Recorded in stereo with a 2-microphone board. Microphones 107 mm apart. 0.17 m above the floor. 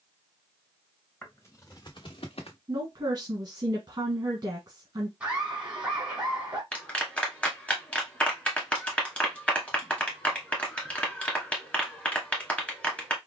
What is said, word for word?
No person was seen upon her decks and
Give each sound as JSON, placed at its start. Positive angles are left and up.
{"t": 1.2, "sound": "footsteps", "side_deg": 20, "distance_m": 1.4}
{"t": 2.7, "sound": "a woman speaking", "side_deg": -40, "distance_m": 1.5}
{"t": 5.2, "sound": "laughter", "side_deg": -10, "distance_m": 1.1}
{"t": 6.7, "sound": "a clap", "side_deg": 10, "distance_m": 1.3}